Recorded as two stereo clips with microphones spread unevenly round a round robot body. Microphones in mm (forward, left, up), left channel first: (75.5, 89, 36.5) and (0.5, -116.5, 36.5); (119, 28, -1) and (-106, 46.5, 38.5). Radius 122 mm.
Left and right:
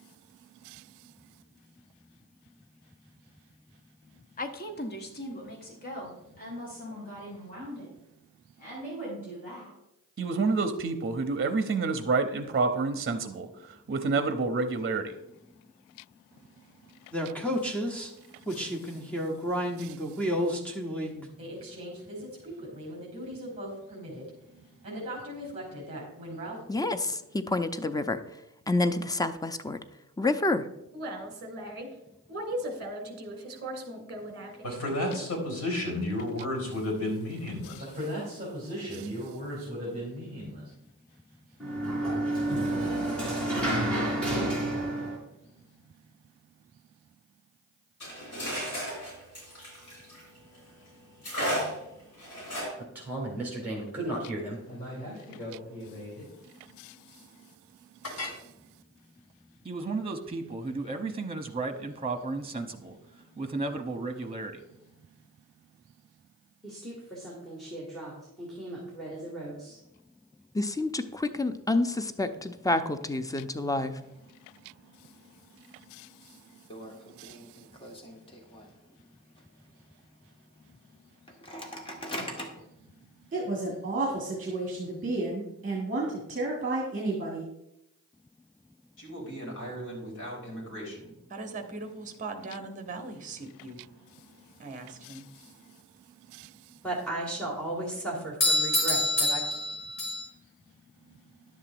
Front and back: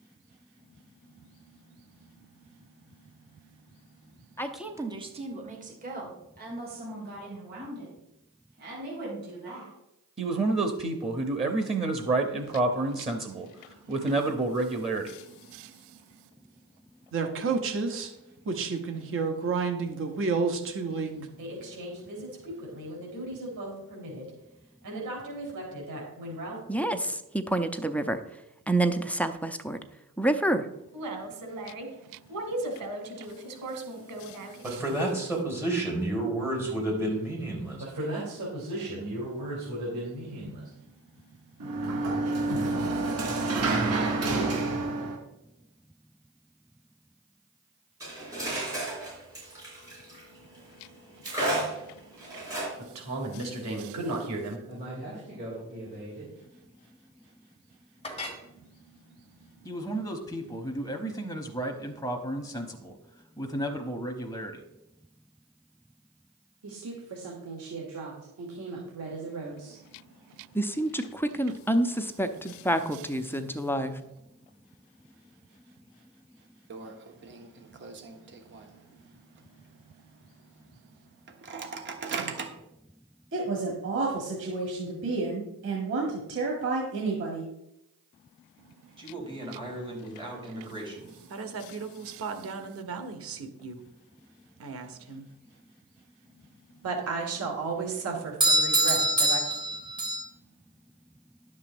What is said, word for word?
I can't understand what makes it go, unless someone got in and wound it. And they wouldn't do that. He was one of those people who do everything that is right and proper and sensible, with inevitable regularity. Their coaches, which you can hear grinding the wheels, tooling. They exchanged visits frequently when the duties of both permitted, and the doctor reflected that when Ralph... Yes, he pointed to the river, and then to the southwestward. River! Well, said Larry, what is a fellow to do if his horse won't go without him? But for that supposition, your words would have been meaningless. But for that supposition, your words would have been meaningless. But Tom and Mister Damon could not hear them. And by having to go, he evaded. He was one of those people who do everything that is right and proper and sensible, with inevitable regularity. He stooped for something she had dropped and came up red as a rose. They seemed to quicken unsuspected faculties into life. Door opening and closing, take one. It was an awful situation to be in, and one to terrify anybody. She will be in Ireland without immigration. How does that beautiful spot down in the valley suit you? I asked him. But I shall always suffer from regret that I...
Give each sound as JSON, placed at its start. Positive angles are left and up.
{"t": 4.4, "sound": "a woman speaking", "azimuth_deg": 55, "distance_m": 0.9}
{"t": 10.2, "sound": "a man speaking", "azimuth_deg": -115, "distance_m": 0.8}
{"t": 17.1, "sound": "a man speaking", "azimuth_deg": 155, "distance_m": 1.4}
{"t": 21.4, "sound": "a woman speaking", "azimuth_deg": -175, "distance_m": 4.5}
{"t": 26.7, "sound": "a woman speaking", "azimuth_deg": 35, "distance_m": 0.5}
{"t": 30.9, "sound": "a woman speaking", "azimuth_deg": -155, "distance_m": 2.5}
{"t": 34.6, "sound": "a man speaking", "azimuth_deg": 95, "distance_m": 4.0}
{"t": 37.8, "sound": "a man speaking", "azimuth_deg": -175, "distance_m": 3.5}
{"t": 41.6, "sound": "a sliding door", "azimuth_deg": 155, "distance_m": 3.0}
{"t": 48.0, "sound": "cutlery clinking", "azimuth_deg": 100, "distance_m": 5.5}
{"t": 52.8, "sound": "a man speaking", "azimuth_deg": 165, "distance_m": 3.0}
{"t": 54.7, "sound": "a man speaking", "azimuth_deg": 125, "distance_m": 3.5}
{"t": 58.0, "sound": "a clink", "azimuth_deg": 60, "distance_m": 2.0}
{"t": 59.6, "sound": "a man speaking", "azimuth_deg": -60, "distance_m": 0.8}
{"t": 66.6, "sound": "a woman speaking", "azimuth_deg": 160, "distance_m": 2.0}
{"t": 70.5, "sound": "a woman speaking", "azimuth_deg": 25, "distance_m": 0.6}
{"t": 76.7, "sound": "a microwave", "azimuth_deg": 135, "distance_m": 1.3}
{"t": 83.3, "sound": "a woman speaking", "azimuth_deg": -155, "distance_m": 1.8}
{"t": 89.0, "sound": "a man speaking", "azimuth_deg": 105, "distance_m": 4.0}
{"t": 91.3, "sound": "a woman speaking", "azimuth_deg": -160, "distance_m": 1.2}
{"t": 96.8, "sound": "a woman speaking", "azimuth_deg": 155, "distance_m": 2.5}
{"t": 98.4, "sound": "a doorbell", "azimuth_deg": 100, "distance_m": 2.5}